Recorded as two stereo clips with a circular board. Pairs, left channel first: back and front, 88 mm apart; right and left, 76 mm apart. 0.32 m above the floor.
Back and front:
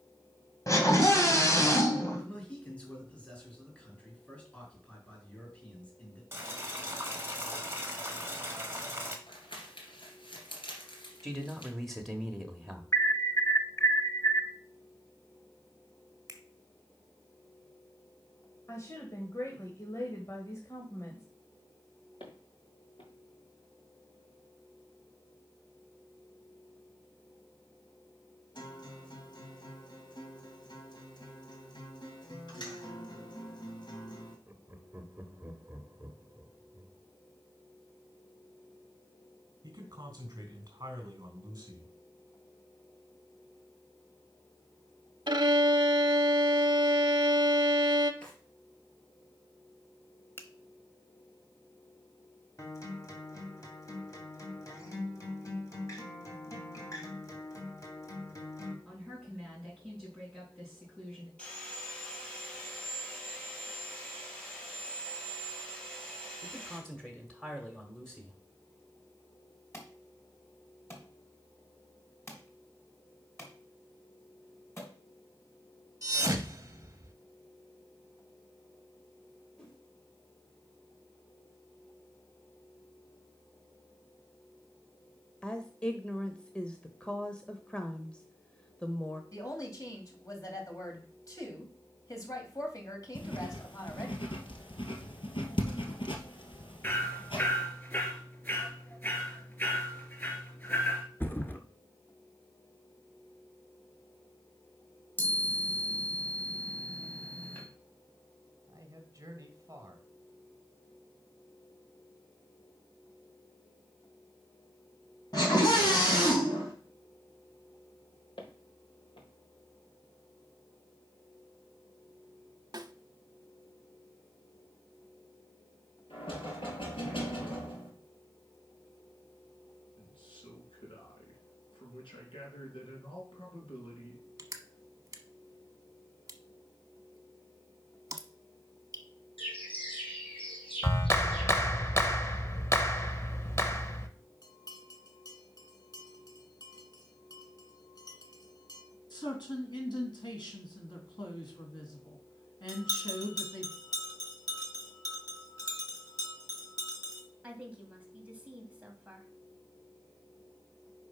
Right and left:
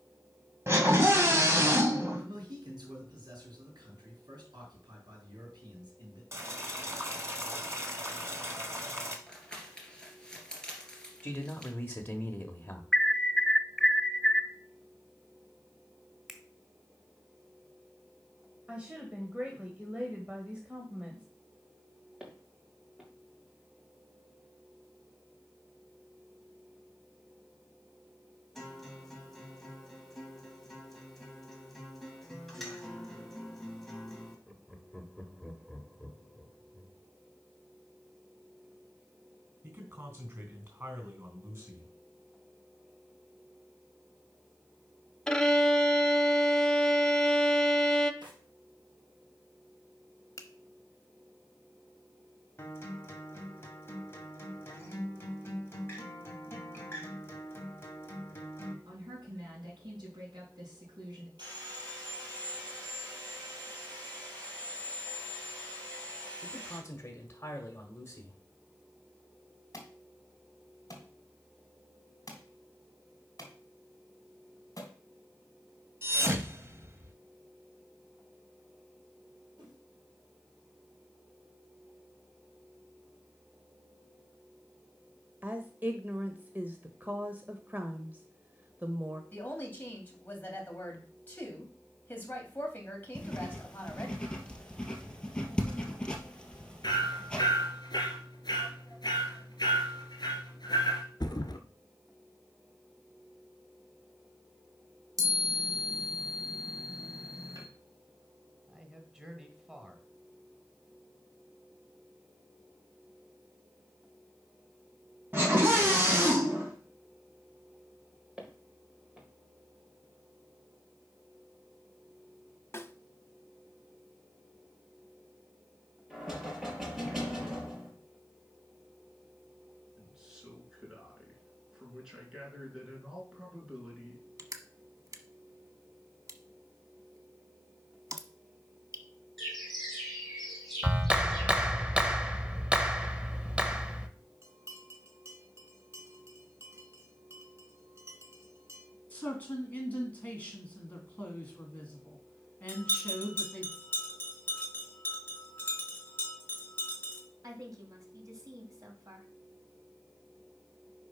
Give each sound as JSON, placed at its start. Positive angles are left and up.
{"t": 0.7, "sound": "a scream", "azimuth_deg": 135, "distance_m": 2.5}
{"t": 2.2, "sound": "a man speaking", "azimuth_deg": 105, "distance_m": 4.5}
{"t": 6.3, "sound": "boiling", "azimuth_deg": 50, "distance_m": 1.5}
{"t": 9.3, "sound": "crumpling", "azimuth_deg": -170, "distance_m": 2.5}
{"t": 11.2, "sound": "a man speaking", "azimuth_deg": -90, "distance_m": 1.0}
{"t": 12.9, "sound": "an alarm", "azimuth_deg": 180, "distance_m": 0.7}
{"t": 16.3, "sound": "a finger snap", "azimuth_deg": 5, "distance_m": 1.3}
{"t": 18.7, "sound": "a woman speaking", "azimuth_deg": 150, "distance_m": 1.6}
{"t": 22.2, "sound": "footsteps", "azimuth_deg": 175, "distance_m": 4.0}
{"t": 28.6, "sound": "a guitar", "azimuth_deg": -175, "distance_m": 2.5}
{"t": 34.5, "sound": "laughter", "azimuth_deg": 10, "distance_m": 1.1}
{"t": 39.6, "sound": "a man speaking", "azimuth_deg": 40, "distance_m": 3.5}
{"t": 45.3, "sound": "a violin", "azimuth_deg": -10, "distance_m": 0.6}
{"t": 48.2, "sound": "a drawer", "azimuth_deg": 100, "distance_m": 3.5}
{"t": 50.4, "sound": "a finger snap", "azimuth_deg": -125, "distance_m": 1.0}
{"t": 52.6, "sound": "a guitar", "azimuth_deg": -140, "distance_m": 2.0}
{"t": 58.9, "sound": "a woman speaking", "azimuth_deg": 100, "distance_m": 4.0}
{"t": 61.4, "sound": "sawing", "azimuth_deg": 100, "distance_m": 4.0}
{"t": 66.4, "sound": "a man speaking", "azimuth_deg": -105, "distance_m": 1.4}
{"t": 69.7, "sound": "an alarm", "azimuth_deg": -125, "distance_m": 2.5}
{"t": 76.0, "sound": "a thud", "azimuth_deg": 40, "distance_m": 0.9}
{"t": 79.6, "sound": "a whoosh", "azimuth_deg": 100, "distance_m": 4.5}
{"t": 85.4, "sound": "a woman speaking", "azimuth_deg": 115, "distance_m": 0.9}
{"t": 89.3, "sound": "a woman speaking", "azimuth_deg": -150, "distance_m": 2.5}
{"t": 93.2, "sound": "writing", "azimuth_deg": -170, "distance_m": 1.7}
{"t": 96.8, "sound": "hammering", "azimuth_deg": -115, "distance_m": 2.5}
{"t": 101.2, "sound": "a thud", "azimuth_deg": -115, "distance_m": 1.0}
{"t": 105.2, "sound": "a chime", "azimuth_deg": 115, "distance_m": 2.0}
{"t": 108.7, "sound": "a man speaking", "azimuth_deg": 15, "distance_m": 1.8}
{"t": 115.3, "sound": "a scream", "azimuth_deg": 150, "distance_m": 3.5}
{"t": 118.4, "sound": "footsteps", "azimuth_deg": 170, "distance_m": 4.0}
{"t": 122.7, "sound": "a snare drum", "azimuth_deg": -35, "distance_m": 0.6}
{"t": 126.1, "sound": "knocking", "azimuth_deg": 175, "distance_m": 4.0}
{"t": 130.0, "sound": "a man speaking", "azimuth_deg": 170, "distance_m": 4.0}
{"t": 134.4, "sound": "crushing", "azimuth_deg": 45, "distance_m": 0.9}
{"t": 139.4, "sound": "a bird", "azimuth_deg": 180, "distance_m": 4.5}
{"t": 140.8, "sound": "a clap", "azimuth_deg": 155, "distance_m": 0.9}
{"t": 144.4, "sound": "a bell", "azimuth_deg": 140, "distance_m": 1.4}
{"t": 149.1, "sound": "a man speaking", "azimuth_deg": -160, "distance_m": 3.0}
{"t": 152.7, "sound": "a bell", "azimuth_deg": -150, "distance_m": 2.0}
{"t": 157.4, "sound": "a woman speaking", "azimuth_deg": 70, "distance_m": 2.5}